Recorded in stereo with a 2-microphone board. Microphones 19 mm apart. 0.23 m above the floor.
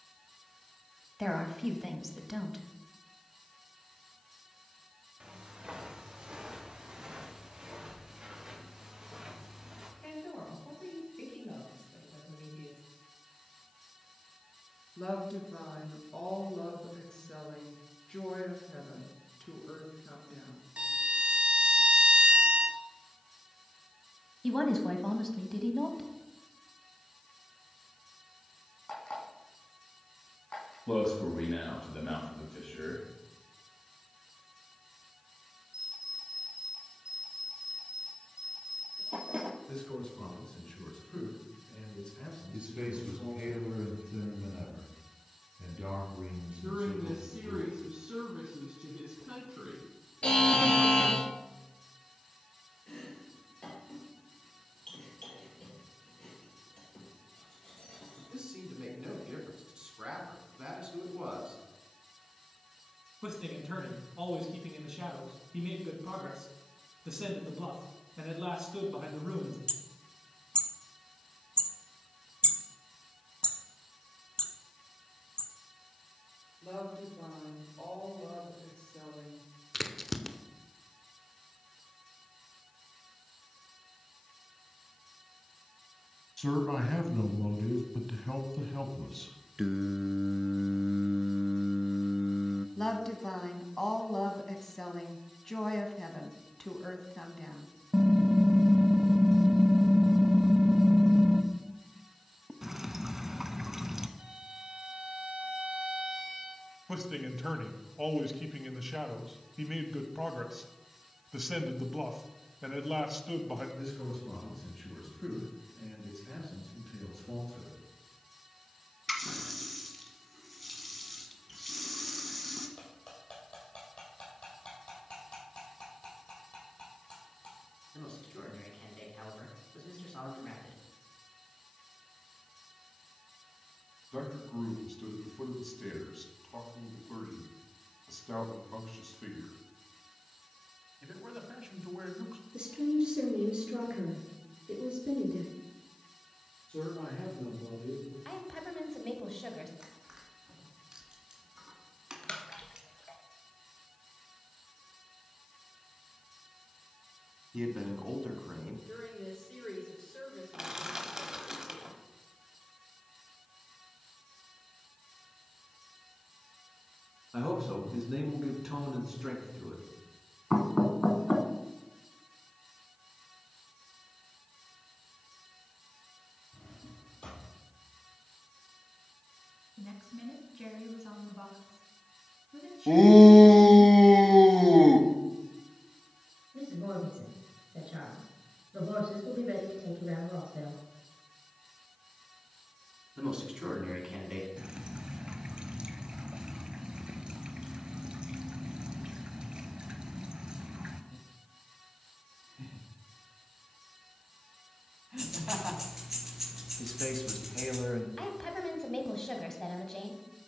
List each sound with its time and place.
1.2 s a woman speaking: 5° right (ahead or behind), 1.2 m
5.2 s footsteps: 65° right (ahead or behind), 4.5 m; by 9.9 s 20° right (ahead or behind), 4 m
10.0 s a woman speaking: 65° left (ahead or behind), 4.5 m
15.0 s a woman speaking: 40° left (ahead or behind), 2.5 m
20.8 s a violin: 85° right, 0.8 m
24.4 s a woman speaking: 15° left (ahead or behind), 1.3 m
28.9 s an alarm clock: 65° left (ahead or behind), 4.5 m
30.9 s a man speaking: 25° left (ahead or behind), 1.5 m
35.7 s an alarm clock: 50° right (ahead or behind), 2.5 m
39.7 s a man speaking: 55° left (ahead or behind), 2.5 m
42.5 s a man speaking: 70° right (ahead or behind), 3.5 m
46.6 s a woman speaking: 65° right (ahead or behind), 2.5 m
50.2 s a buzzer: 75° left (ahead or behind), 2 m
52.9 s chopping: 65° left (ahead or behind), 3.5 m
58.2 s a man speaking: 45° right (ahead or behind), 2.5 m
63.2 s a man speaking: 25° right (ahead or behind), 2 m
69.7 s hammering: 55° left (ahead or behind), 0.6 m
76.6 s a woman speaking: 70° left (ahead or behind), 5 m
79.7 s a crack: 10° left (ahead or behind), 0.6 m
86.4 s a man speaking: 5° left (ahead or behind), 1.2 m
89.6 s singing: 20° right (ahead or behind), 0.5 m
92.8 s a woman speaking: 20° left (ahead or behind), 1.3 m
97.9 s typing on a keyboard: 30° right (ahead or behind), 0.7 m
102.6 s dripping: 15° right (ahead or behind), 0.6 m
104.2 s a violin: 55° right (ahead or behind), 4 m
106.9 s a man speaking: 10° right (ahead or behind), 1.0 m
113.8 s a man speaking: 10° left (ahead or behind), 3.5 m
119.1 s a running tap: 5° left (ahead or behind), 1.4 m
122.8 s cutlery clinking: 75° left (ahead or behind), 4.5 m
127.9 s a man speaking: 55° left (ahead or behind), 2.5 m
134.1 s a man speaking: 10° left (ahead or behind), 1.9 m
141.0 s a man speaking: 30° right (ahead or behind), 1.4 m
142.5 s a woman speaking: 50° right (ahead or behind), 3 m
146.7 s a man speaking: 75° left (ahead or behind), 5 m
148.2 s a woman speaking: 20° left (ahead or behind), 1.5 m
149.8 s crushing: 35° right (ahead or behind), 1.8 m
152.2 s a splash: 60° left (ahead or behind), 1.3 m
157.5 s a man speaking: 35° right (ahead or behind), 1.5 m
158.9 s a woman speaking: 35° left (ahead or behind), 3.5 m
160.5 s crushing: 25° right (ahead or behind), 1.4 m
167.3 s a man speaking: 15° right (ahead or behind), 3 m
170.5 s knocking: 25° left (ahead or behind), 1.3 m
176.5 s a drawer: 80° left, 4 m
179.8 s a woman speaking: 10° right (ahead or behind), 1.3 m
182.9 s a shout: 15° left (ahead or behind), 1.0 m
186.5 s a woman speaking: 60° right (ahead or behind), 3.5 m
193.2 s a man speaking: 40° right (ahead or behind), 2.5 m
194.6 s dripping: 55° right (ahead or behind), 0.8 m
201.1 s laughter: 25° right (ahead or behind), 1.7 m
205.2 s keys jangling: 15° right (ahead or behind), 3 m
206.8 s a man speaking: 20° left (ahead or behind), 1.1 m
208.2 s a woman speaking: 20° left (ahead or behind), 1.3 m